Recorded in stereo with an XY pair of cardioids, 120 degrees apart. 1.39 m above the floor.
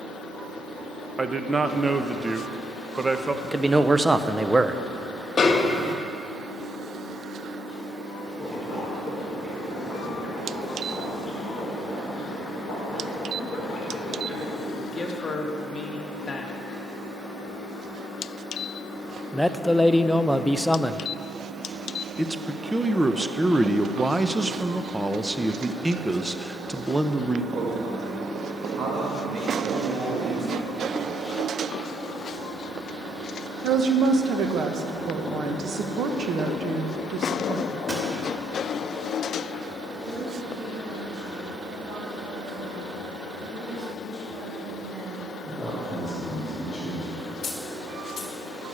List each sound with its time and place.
1.2 s a man speaking: 20° right, 0.9 m
3.4 s a man speaking: 15° right, 0.7 m
5.4 s a snare drum: 35° left, 1.3 m
8.2 s boiling: straight ahead, 5.5 m
14.9 s a man speaking: 20° left, 2.0 m
19.3 s a man speaking: straight ahead, 0.6 m
22.2 s a man speaking: 15° right, 0.8 m
27.5 s a man speaking: 50° right, 4.5 m
33.6 s a woman speaking: 55° right, 1.5 m
37.9 s a pop: 25° right, 2.5 m
39.9 s a woman speaking: 30° right, 3.5 m
45.5 s a man speaking: 5° left, 4 m
47.4 s a dropped coin: 35° left, 2.5 m